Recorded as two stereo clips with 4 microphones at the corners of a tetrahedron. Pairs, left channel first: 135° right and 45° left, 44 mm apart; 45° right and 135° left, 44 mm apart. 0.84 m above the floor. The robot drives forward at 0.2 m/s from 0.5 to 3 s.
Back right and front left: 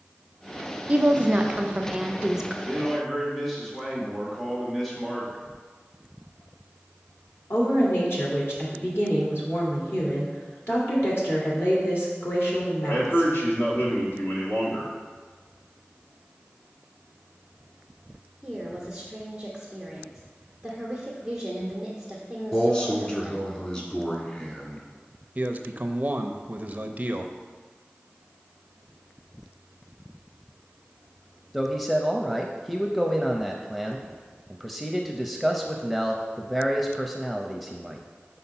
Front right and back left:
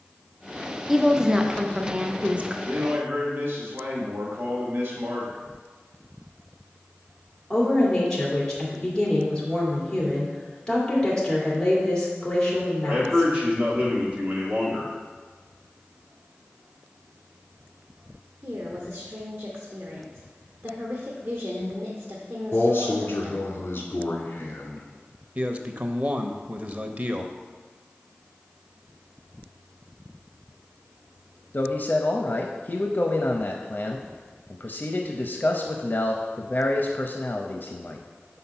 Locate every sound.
0.9 s a woman speaking: 60° left, 0.6 m; by 2.5 s 115° left, 0.6 m
2.6 s a man speaking: 130° left, 1.1 m; by 5.5 s 135° left, 1.1 m
7.5 s a woman speaking: 120° right, 2.0 m
12.9 s a man speaking: 170° right, 1.7 m
18.4 s a woman speaking: 130° left, 1.2 m
22.5 s a man speaking: 75° right, 1.5 m
25.4 s a man speaking: 90° left, 0.6 m
31.5 s a man speaking: 45° right, 0.5 m